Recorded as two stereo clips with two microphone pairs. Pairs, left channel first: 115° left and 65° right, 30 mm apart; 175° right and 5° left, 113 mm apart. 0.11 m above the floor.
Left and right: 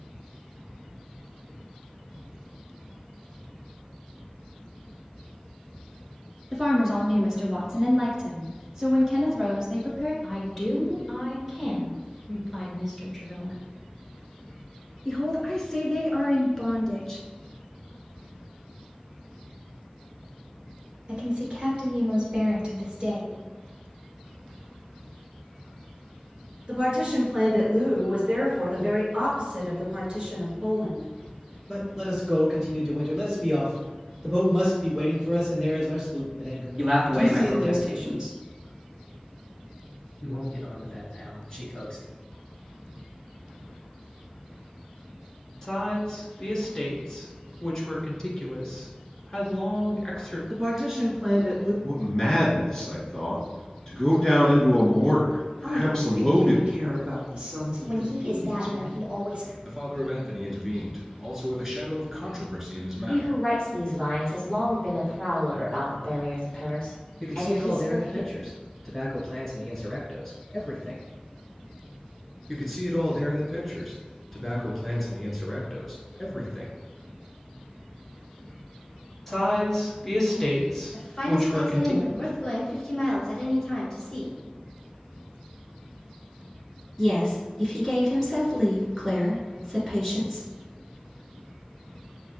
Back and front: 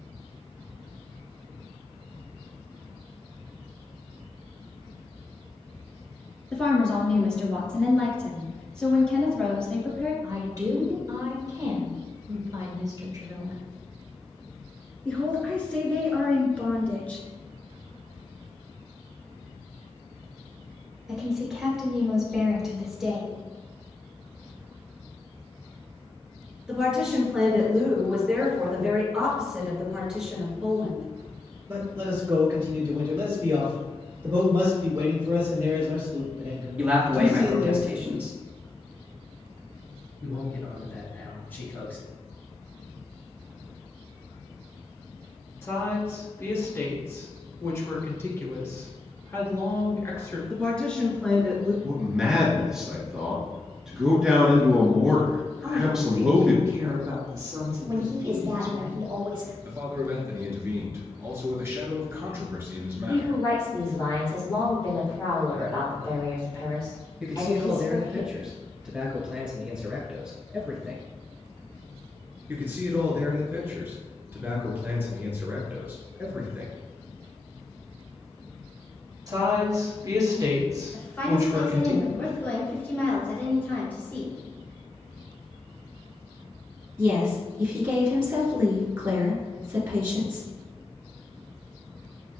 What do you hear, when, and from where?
6.5 s a woman speaking: 105° right, 1.4 m
10.2 s a woman speaking: 30° left, 1.3 m
15.1 s a woman speaking: 135° left, 1.1 m
21.1 s a woman speaking: 80° right, 1.6 m
26.7 s a woman speaking: 65° right, 1.8 m
31.7 s a man speaking: 5° left, 1.8 m
36.8 s a man speaking: 45° right, 1.4 m
40.2 s a man speaking: 140° left, 1.7 m
45.6 s a woman speaking: 165° left, 1.3 m
50.5 s a woman speaking: 110° right, 1.1 m
51.8 s a man speaking: 75° left, 1.6 m
55.6 s a woman speaking: 30° right, 1.9 m
57.9 s a woman speaking: 30° right, 2.0 m
59.6 s a man speaking: straight ahead, 1.1 m
63.1 s a woman speaking: 170° right, 1.8 m
67.2 s a man speaking: 75° left, 1.3 m
72.5 s a man speaking: 30° left, 1.2 m
79.3 s a woman speaking: 35° left, 1.5 m
80.9 s a woman speaking: 175° left, 1.4 m
87.0 s a woman speaking: 10° left, 1.2 m